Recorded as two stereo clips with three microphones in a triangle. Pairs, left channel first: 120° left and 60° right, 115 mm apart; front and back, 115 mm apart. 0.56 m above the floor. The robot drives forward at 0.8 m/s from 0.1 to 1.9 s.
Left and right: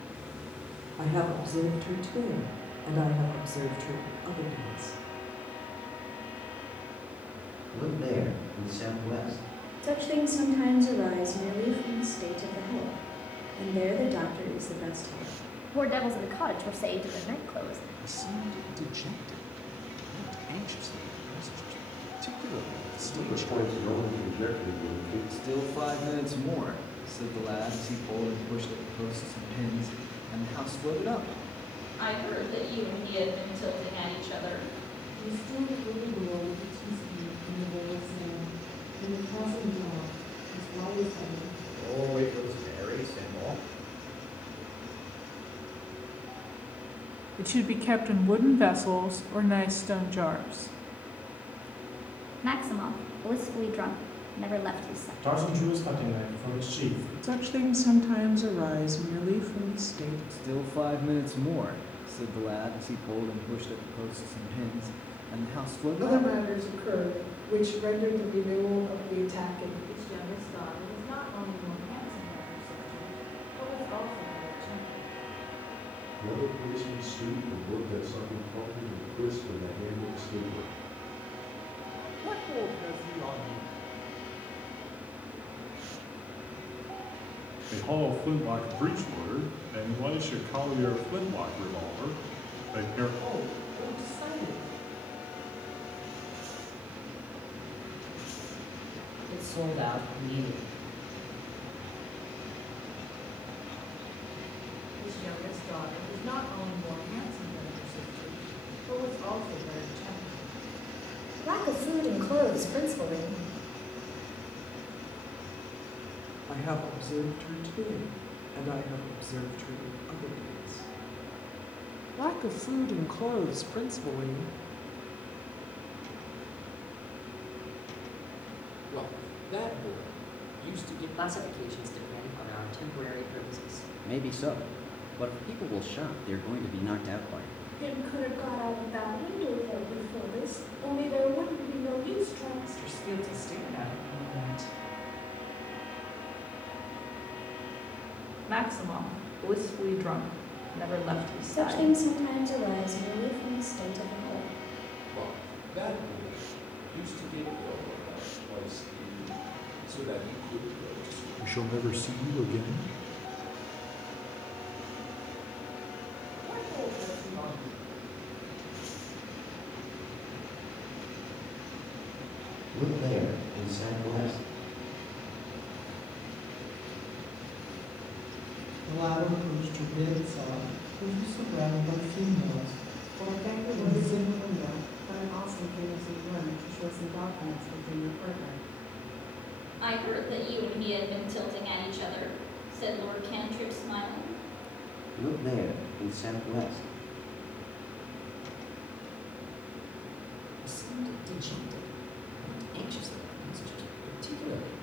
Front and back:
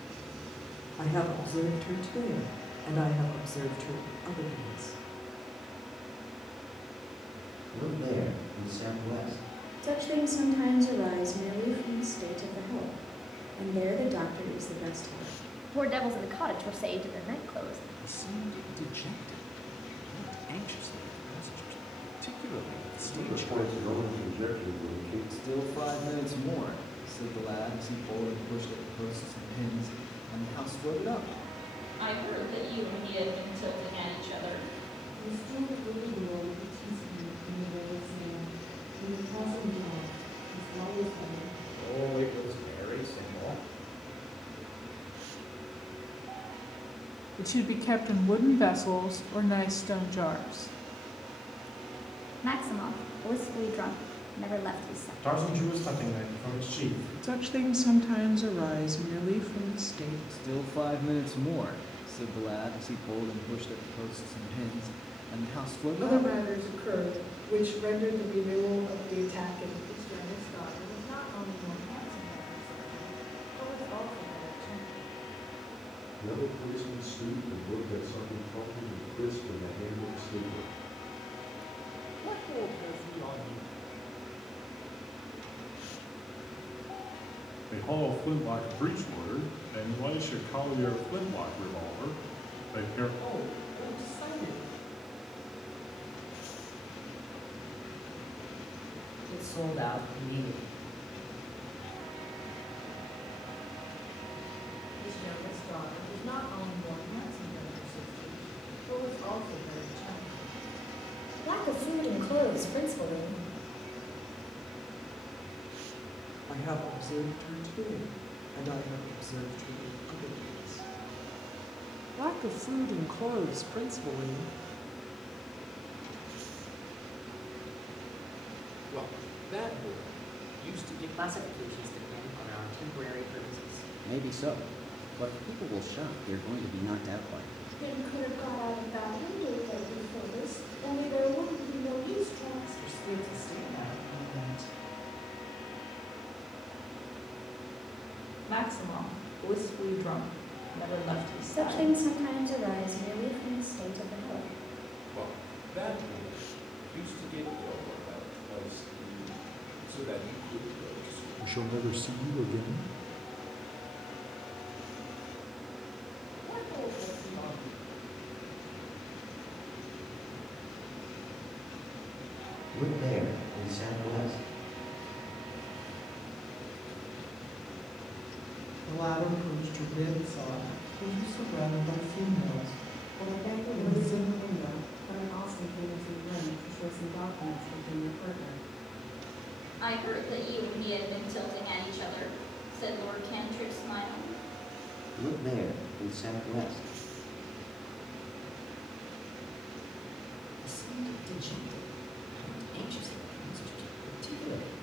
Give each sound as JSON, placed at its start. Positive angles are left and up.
{"t": 1.0, "sound": "a woman speaking", "azimuth_deg": -55, "distance_m": 2.0}
{"t": 7.7, "sound": "a man speaking", "azimuth_deg": -140, "distance_m": 5.0}
{"t": 9.8, "sound": "a woman speaking", "azimuth_deg": -125, "distance_m": 2.5}
{"t": 15.7, "sound": "a woman speaking", "azimuth_deg": 110, "distance_m": 0.9}
{"t": 18.0, "sound": "a man speaking", "azimuth_deg": -45, "distance_m": 0.7}
{"t": 23.0, "sound": "a man speaking", "azimuth_deg": 150, "distance_m": 4.5}
{"t": 25.3, "sound": "a man speaking", "azimuth_deg": 40, "distance_m": 1.3}
{"t": 32.0, "sound": "a woman speaking", "azimuth_deg": 180, "distance_m": 5.5}
{"t": 35.1, "sound": "a woman speaking", "azimuth_deg": 170, "distance_m": 6.0}
{"t": 41.7, "sound": "a man speaking", "azimuth_deg": 0, "distance_m": 3.0}
{"t": 47.4, "sound": "a woman speaking", "azimuth_deg": -5, "distance_m": 0.6}
{"t": 52.4, "sound": "a woman speaking", "azimuth_deg": -5, "distance_m": 1.0}
{"t": 55.2, "sound": "a man speaking", "azimuth_deg": -75, "distance_m": 2.5}
{"t": 57.2, "sound": "a woman speaking", "azimuth_deg": -100, "distance_m": 0.9}
{"t": 60.3, "sound": "a man speaking", "azimuth_deg": -70, "distance_m": 0.6}
{"t": 66.0, "sound": "a woman speaking", "azimuth_deg": -110, "distance_m": 1.7}
{"t": 69.9, "sound": "a woman speaking", "azimuth_deg": 60, "distance_m": 1.5}
{"t": 76.2, "sound": "a man speaking", "azimuth_deg": -45, "distance_m": 3.5}
{"t": 82.2, "sound": "a man speaking", "azimuth_deg": 15, "distance_m": 1.1}
{"t": 87.7, "sound": "a man speaking", "azimuth_deg": -25, "distance_m": 1.2}
{"t": 93.2, "sound": "a woman speaking", "azimuth_deg": -30, "distance_m": 2.5}
{"t": 99.3, "sound": "a man speaking", "azimuth_deg": -60, "distance_m": 3.0}
{"t": 105.0, "sound": "a woman speaking", "azimuth_deg": 35, "distance_m": 1.9}
{"t": 111.5, "sound": "a woman speaking", "azimuth_deg": 0, "distance_m": 2.0}
{"t": 116.5, "sound": "a woman speaking", "azimuth_deg": 50, "distance_m": 1.4}
{"t": 122.2, "sound": "a woman speaking", "azimuth_deg": 145, "distance_m": 0.7}
{"t": 128.9, "sound": "a man speaking", "azimuth_deg": 95, "distance_m": 1.3}
{"t": 131.2, "sound": "a man speaking", "azimuth_deg": 120, "distance_m": 1.5}
{"t": 134.0, "sound": "a man speaking", "azimuth_deg": -175, "distance_m": 0.7}
{"t": 137.8, "sound": "a woman speaking", "azimuth_deg": 50, "distance_m": 2.0}
{"t": 142.6, "sound": "a woman speaking", "azimuth_deg": 35, "distance_m": 5.5}
{"t": 148.5, "sound": "a woman speaking", "azimuth_deg": 15, "distance_m": 1.5}
{"t": 151.5, "sound": "a woman speaking", "azimuth_deg": 105, "distance_m": 2.0}
{"t": 155.1, "sound": "a man speaking", "azimuth_deg": -110, "distance_m": 2.5}
{"t": 161.4, "sound": "a man speaking", "azimuth_deg": 180, "distance_m": 0.8}
{"t": 166.5, "sound": "a man speaking", "azimuth_deg": 0, "distance_m": 3.0}
{"t": 172.7, "sound": "a man speaking", "azimuth_deg": -100, "distance_m": 4.5}
{"t": 178.9, "sound": "a woman speaking", "azimuth_deg": -50, "distance_m": 2.5}
{"t": 183.2, "sound": "a woman speaking", "azimuth_deg": -20, "distance_m": 2.5}
{"t": 189.8, "sound": "a woman speaking", "azimuth_deg": -50, "distance_m": 3.5}
{"t": 195.2, "sound": "a man speaking", "azimuth_deg": 75, "distance_m": 1.4}
{"t": 200.6, "sound": "a man speaking", "azimuth_deg": -25, "distance_m": 2.5}